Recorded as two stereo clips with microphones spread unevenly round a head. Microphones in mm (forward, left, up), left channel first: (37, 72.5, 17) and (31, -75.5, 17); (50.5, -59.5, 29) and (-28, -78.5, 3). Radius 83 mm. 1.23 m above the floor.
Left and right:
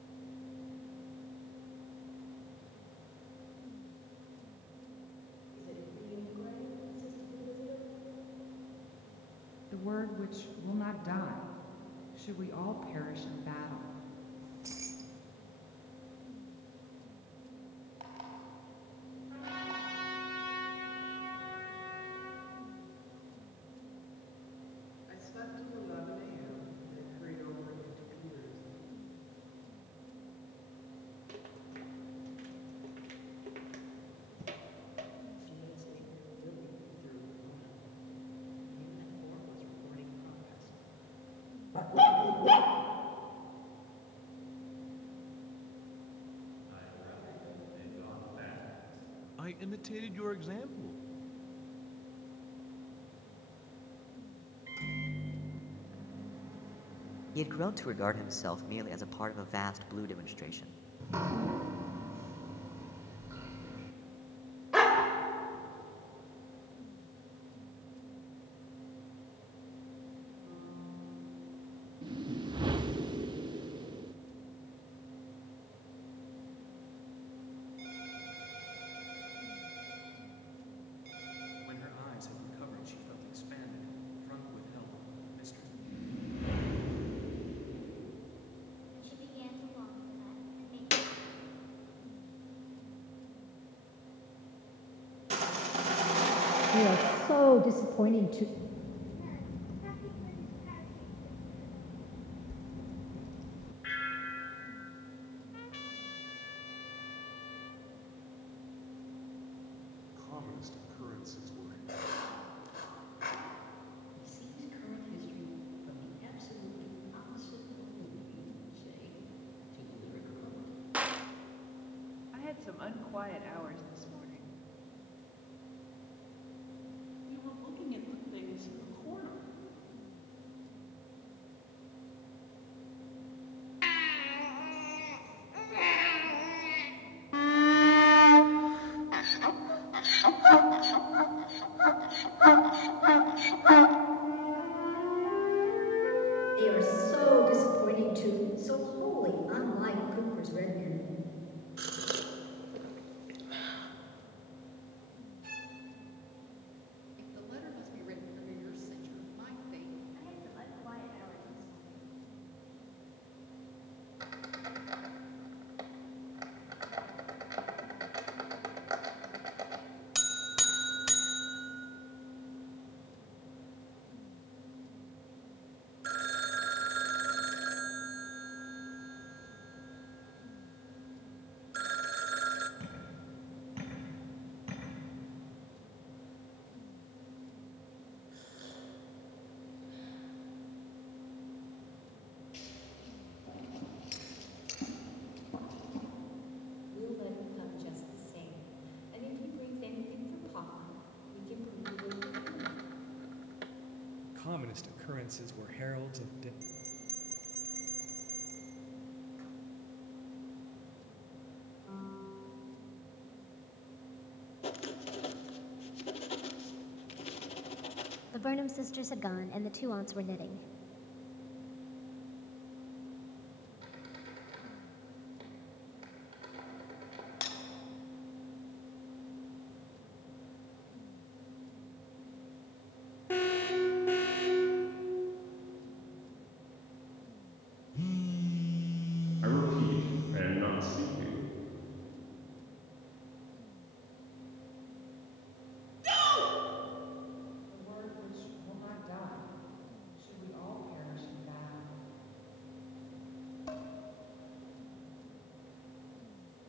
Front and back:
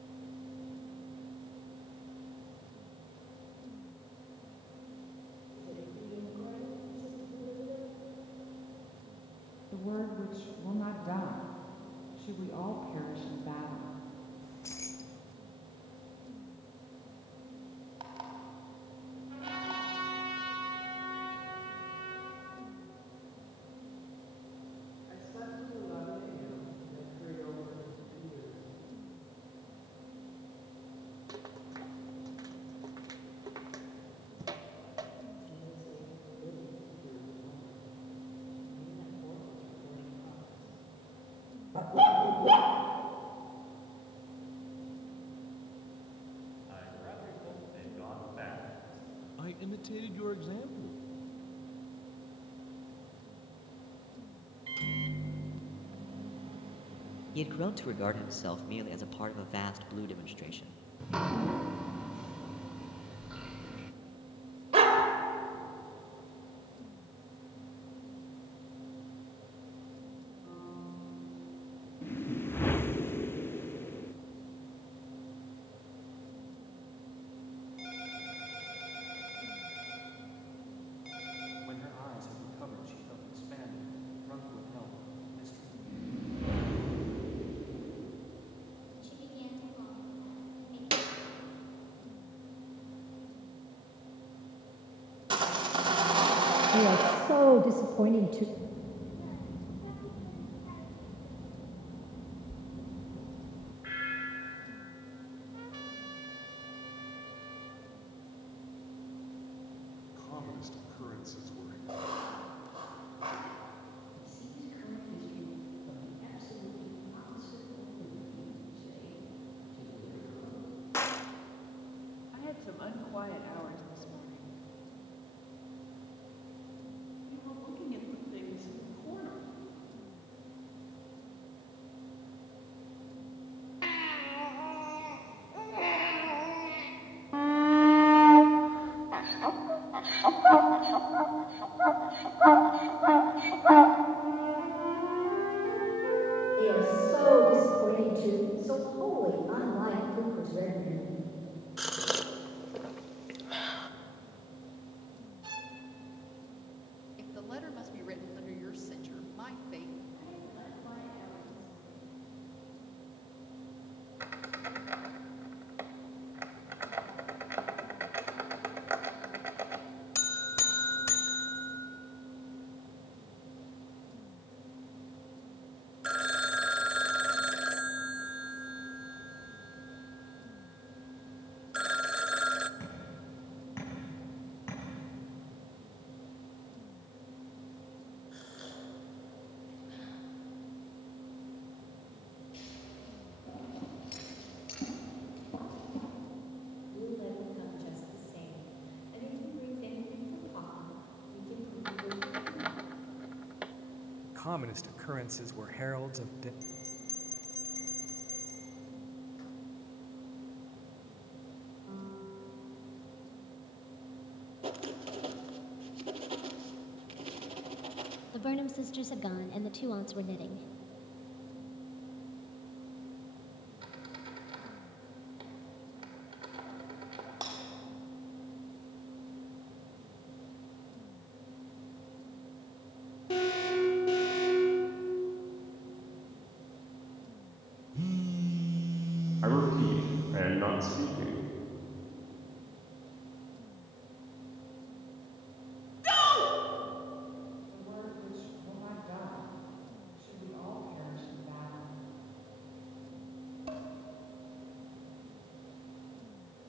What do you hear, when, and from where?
5.6 s a woman speaking: 145° left, 5.5 m
9.7 s a woman speaking: 75° left, 1.5 m
14.4 s keys jangling: 25° right, 0.8 m
18.0 s an alarm clock: 150° right, 3.5 m
19.3 s a trumpet: 160° right, 6.5 m
25.1 s a woman speaking: 80° left, 3.5 m
31.3 s a rattle: 140° right, 1.4 m
35.3 s a man speaking: 65° left, 4 m
41.8 s a dog barking: 140° left, 1.5 m
46.7 s a man speaking: 95° right, 8.5 m
49.4 s a man speaking: straight ahead, 0.7 m
54.7 s a microwave: 165° right, 0.9 m
57.4 s a man speaking: 15° left, 0.9 m
61.0 s dripping: 55° right, 0.9 m
64.7 s a dog barking: straight behind, 2 m
70.4 s a piano: 50° right, 8.5 m
72.0 s a whoosh: 60° right, 0.5 m
77.8 s a ringtone: 80° right, 6.5 m
81.6 s a man speaking: 105° left, 3 m
85.8 s a whoosh: 145° left, 6.5 m
88.9 s a woman speaking: 10° left, 5.5 m
90.9 s a clap: 140° left, 1.2 m
95.3 s sawing: 150° right, 2.5 m
96.7 s a woman speaking: 155° left, 0.7 m
98.5 s a child speaking: 50° left, 0.7 m
103.8 s a bell: 110° left, 4 m
105.5 s a trumpet: 130° left, 0.6 m
110.0 s a man speaking: 25° right, 3 m
111.9 s writing: 130° left, 2 m
114.2 s a man speaking: 45° left, 6.5 m
120.9 s a gunshot: 15° right, 0.8 m
122.3 s a woman speaking: 10° right, 3 m
127.3 s a woman speaking: 35° left, 3.5 m
133.8 s a baby crying: 75° left, 1.4 m
137.3 s a shout: 115° left, 0.9 m
144.1 s a flute: 155° left, 6.5 m
146.6 s a woman speaking: 125° left, 5.5 m
151.8 s a gasp: 80° right, 1.6 m
155.4 s a violin: 135° right, 2.0 m
157.2 s a woman speaking: 80° right, 3 m
160.2 s a woman speaking: straight ahead, 6 m
164.2 s a squeak: 100° right, 1.0 m
170.2 s a buzzer: 5° right, 1.4 m
176.0 s a phone ringing: 80° right, 1.0 m
182.8 s hammering: 45° right, 8.5 m
188.3 s a gasp: 65° right, 9 m
192.5 s scissors: 45° left, 5.5 m
196.9 s a woman speaking: 35° left, 4.5 m
201.8 s a squeak: 85° right, 0.9 m
204.2 s a man speaking: 125° right, 1.0 m
206.6 s a bell: 20° right, 0.7 m
211.9 s a piano: 175° left, 1.8 m
214.6 s writing: 145° left, 0.8 m
218.3 s a woman speaking: 15° left, 0.9 m
223.8 s a squeak: 155° right, 2.5 m
227.4 s breaking glass: 125° left, 2.0 m
233.3 s an alarm: 10° left, 5 m
237.9 s a phone buzzing: 160° left, 0.8 m
239.4 s a man speaking: 120° right, 3 m
246.0 s a shout: 55° right, 4 m
247.7 s a woman speaking: 150° left, 4.5 m
253.7 s dishes clattering: 155° left, 2.5 m